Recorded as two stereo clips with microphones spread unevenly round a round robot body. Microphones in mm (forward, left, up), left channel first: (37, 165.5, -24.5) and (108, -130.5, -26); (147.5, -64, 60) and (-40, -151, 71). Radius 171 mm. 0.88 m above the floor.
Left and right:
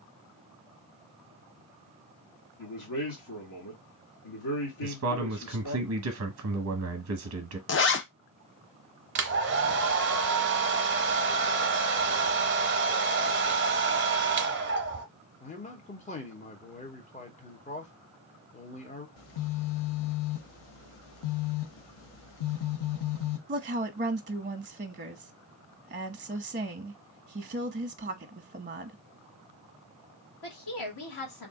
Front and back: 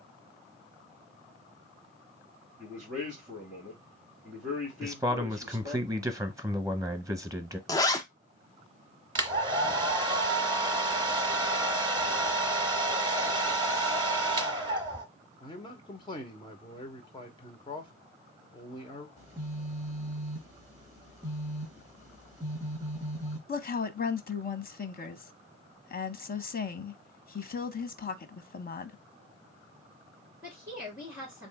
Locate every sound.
2.6 s a man speaking: 125° left, 1.9 m
4.8 s a man speaking: 85° right, 1.0 m
7.7 s a zipper: 85° left, 0.7 m
9.2 s a hair dryer: 100° right, 0.8 m
15.4 s a man speaking: 60° left, 1.0 m
19.2 s a phone buzzing: 125° left, 0.9 m
23.5 s a woman speaking: 15° right, 0.7 m
30.4 s a woman speaking: 125° left, 2 m